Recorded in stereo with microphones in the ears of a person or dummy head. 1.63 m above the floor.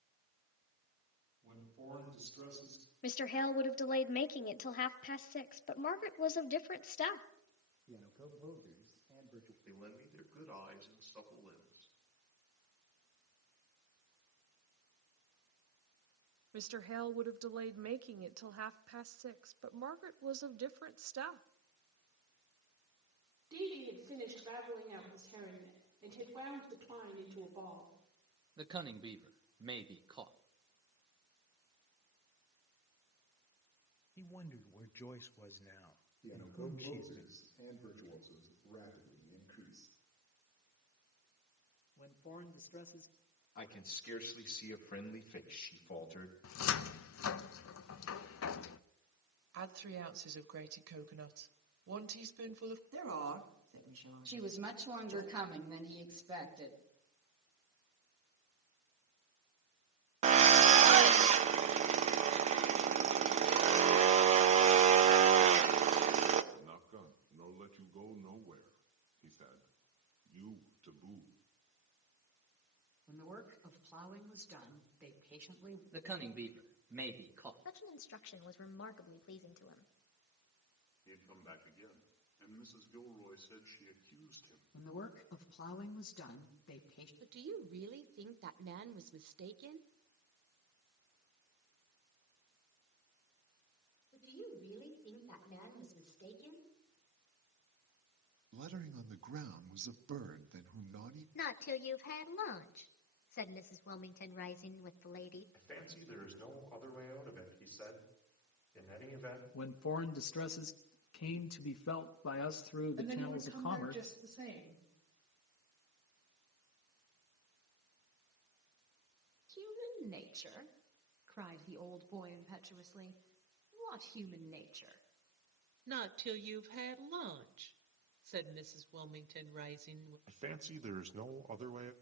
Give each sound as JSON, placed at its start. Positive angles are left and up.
{"t": 1.4, "sound": "a man speaking", "side_deg": -25, "distance_m": 9.0}
{"t": 3.0, "sound": "a woman speaking", "side_deg": 40, "distance_m": 1.0}
{"t": 7.9, "sound": "a man speaking", "side_deg": -10, "distance_m": 2.0}
{"t": 9.7, "sound": "a man speaking", "side_deg": 0, "distance_m": 5.0}
{"t": 16.5, "sound": "a woman speaking", "side_deg": -90, "distance_m": 0.6}
{"t": 23.5, "sound": "a woman speaking", "side_deg": -20, "distance_m": 4.0}
{"t": 28.6, "sound": "a man speaking", "side_deg": -20, "distance_m": 0.9}
{"t": 34.2, "sound": "a man speaking", "side_deg": 15, "distance_m": 0.9}
{"t": 36.2, "sound": "a man speaking", "side_deg": 25, "distance_m": 4.0}
{"t": 42.0, "sound": "a man speaking", "side_deg": 45, "distance_m": 1.8}
{"t": 43.5, "sound": "a man speaking", "side_deg": 50, "distance_m": 3.0}
{"t": 46.4, "sound": "a cupboard door", "side_deg": 75, "distance_m": 0.6}
{"t": 49.5, "sound": "a woman speaking", "side_deg": -80, "distance_m": 1.3}
{"t": 52.9, "sound": "a woman speaking", "side_deg": -75, "distance_m": 3.0}
{"t": 54.2, "sound": "a woman speaking", "side_deg": -20, "distance_m": 3.0}
{"t": 60.2, "sound": "a drill", "side_deg": -35, "distance_m": 0.8}
{"t": 66.5, "sound": "a man speaking", "side_deg": -30, "distance_m": 1.7}
{"t": 73.1, "sound": "a woman speaking", "side_deg": -5, "distance_m": 4.0}
{"t": 75.9, "sound": "a man speaking", "side_deg": -5, "distance_m": 2.0}
{"t": 77.7, "sound": "a woman speaking", "side_deg": 80, "distance_m": 0.9}
{"t": 81.0, "sound": "a man speaking", "side_deg": 20, "distance_m": 4.0}
{"t": 84.7, "sound": "a woman speaking", "side_deg": 70, "distance_m": 1.7}
{"t": 87.2, "sound": "a woman speaking", "side_deg": -60, "distance_m": 1.0}
{"t": 94.1, "sound": "a woman speaking", "side_deg": 30, "distance_m": 9.5}
{"t": 98.5, "sound": "a man speaking", "side_deg": -60, "distance_m": 1.0}
{"t": 101.3, "sound": "a woman speaking", "side_deg": 60, "distance_m": 1.0}
{"t": 105.5, "sound": "a man speaking", "side_deg": 15, "distance_m": 6.0}
{"t": 109.5, "sound": "a man speaking", "side_deg": 75, "distance_m": 0.8}
{"t": 113.0, "sound": "a woman speaking", "side_deg": -15, "distance_m": 7.0}
{"t": 119.5, "sound": "a woman speaking", "side_deg": -10, "distance_m": 1.3}
{"t": 125.9, "sound": "a woman speaking", "side_deg": -55, "distance_m": 0.8}
{"t": 130.3, "sound": "a man speaking", "side_deg": -30, "distance_m": 1.1}